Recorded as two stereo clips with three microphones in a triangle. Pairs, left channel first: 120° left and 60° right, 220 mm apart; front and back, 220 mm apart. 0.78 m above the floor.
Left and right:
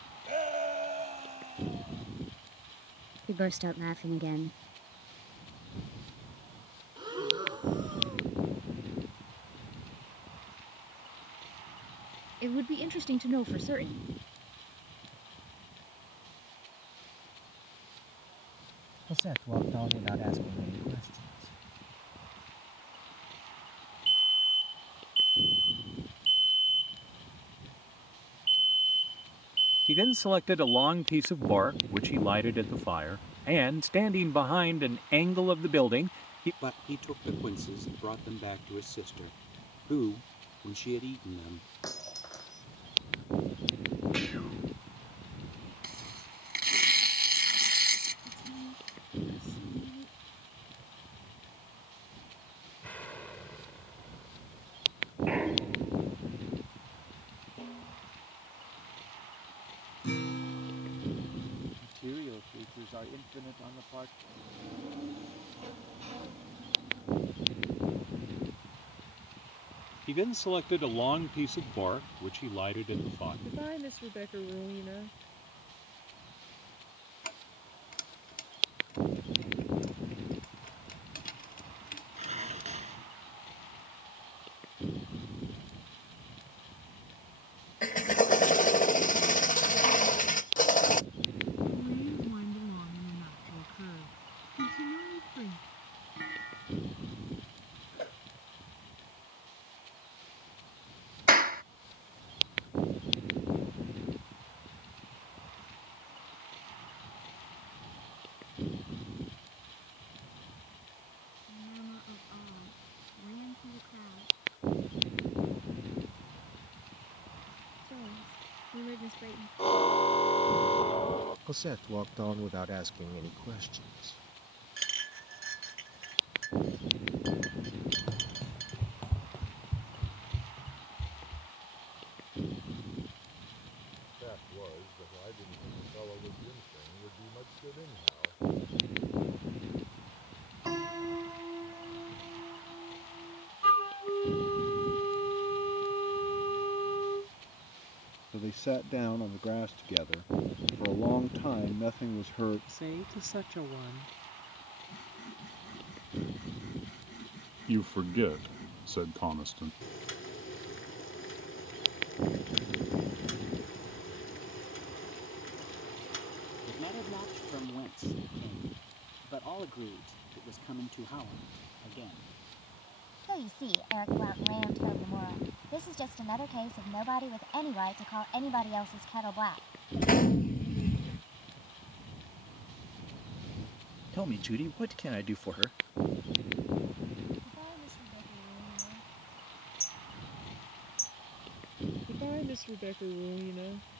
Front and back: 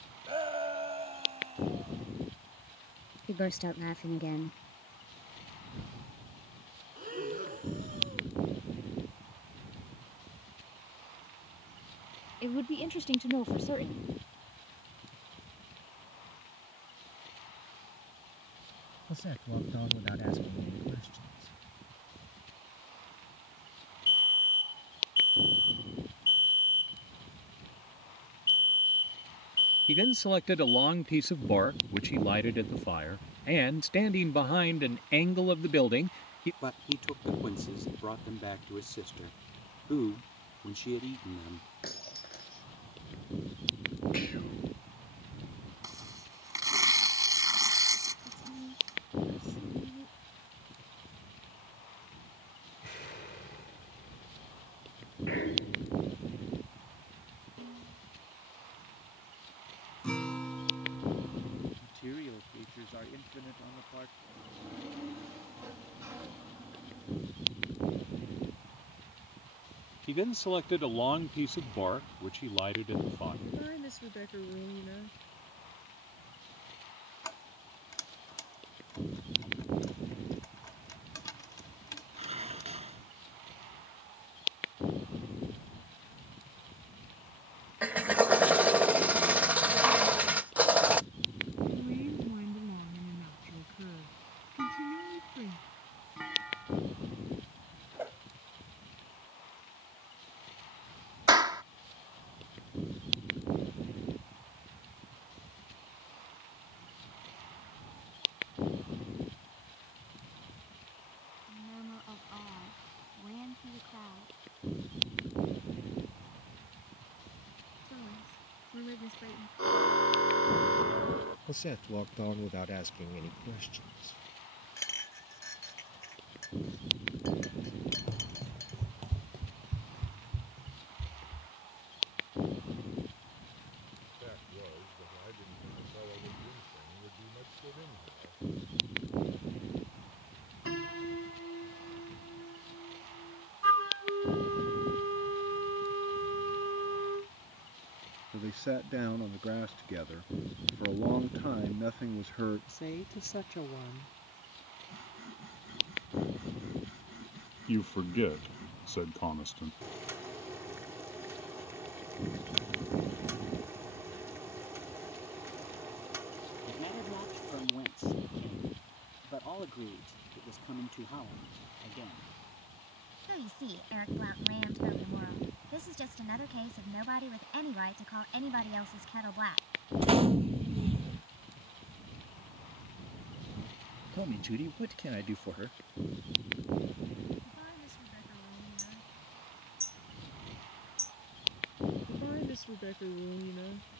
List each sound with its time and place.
0.3 s a shout: 115° right; by 2.1 s 120° right
3.3 s a woman speaking: 35° right
7.0 s breathing: 130° right
12.4 s a woman speaking: 55° right
19.1 s a man speaking: 15° left
24.1 s a fire alarm: 5° right
29.9 s a man speaking: 15° left
36.6 s a man speaking: 65° left
41.8 s breaking glass: 45° left
44.1 s whispering: 30° left
45.8 s tearing paper: 105° right
48.2 s a woman speaking: 90° left
52.8 s an explosion: 40° left
55.3 s a clunk: 25° left
57.6 s a snare drum: 175° right
60.0 s a guitar: 85° left
61.8 s a man speaking: 5° left
64.2 s a sliding door: 110° right
70.1 s a man speaking: 65° left
73.5 s a woman speaking: 20° left
77.2 s keys jangling: 75° left
82.1 s dishes clattering: 120° right
87.8 s a drill: 100° left
91.7 s a woman speaking: 140° left
94.6 s a clunk: 95° right
97.9 s a whoosh: 100° left
101.3 s a clap: 110° right
111.5 s a woman speaking: 95° left
117.8 s a woman speaking: 10° right
119.6 s a car horn: 175° right
121.5 s a man speaking: 5° right
124.8 s a clink: 75° right
128.1 s running footsteps: 30° left; by 131.5 s 160° right
134.1 s a man speaking: 170° right
140.7 s a piano: 15° left
143.6 s a flute: 175° right
148.3 s a man speaking: 175° left
152.7 s a woman speaking: 40° right
154.9 s sawing: 160° left
157.7 s a man speaking: 25° right
159.8 s boiling: 100° left
166.7 s a man speaking: 60° left
173.3 s a woman speaking: 170° right
180.0 s a gunshot: 130° left
184.1 s a man speaking: 150° right
187.4 s a woman speaking: 5° left
188.8 s hammering: 135° left
192.1 s a woman speaking: 10° right